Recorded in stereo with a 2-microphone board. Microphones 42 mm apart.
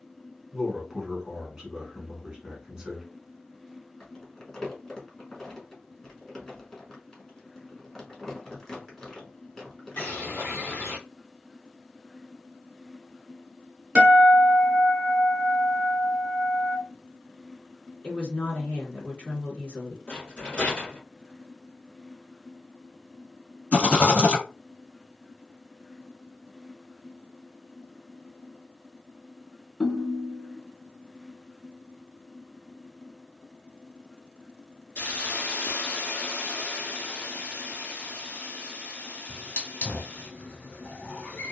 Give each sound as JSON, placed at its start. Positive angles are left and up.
{"t": 0.5, "sound": "a man speaking", "side_deg": -20, "distance_m": 1.4}
{"t": 4.0, "sound": "crumpling", "side_deg": 15, "distance_m": 1.3}
{"t": 10.0, "sound": "a bird", "side_deg": 55, "distance_m": 1.0}
{"t": 13.9, "sound": "a guitar", "side_deg": -30, "distance_m": 1.3}
{"t": 18.0, "sound": "a woman speaking", "side_deg": 35, "distance_m": 1.8}
{"t": 20.1, "sound": "a rattle", "side_deg": 25, "distance_m": 1.7}
{"t": 23.7, "sound": "a rattle", "side_deg": 35, "distance_m": 2.0}
{"t": 29.8, "sound": "a ringtone", "side_deg": 15, "distance_m": 0.5}
{"t": 35.0, "sound": "a hiss", "side_deg": 45, "distance_m": 1.0}
{"t": 39.3, "sound": "a hiss", "side_deg": 45, "distance_m": 1.4}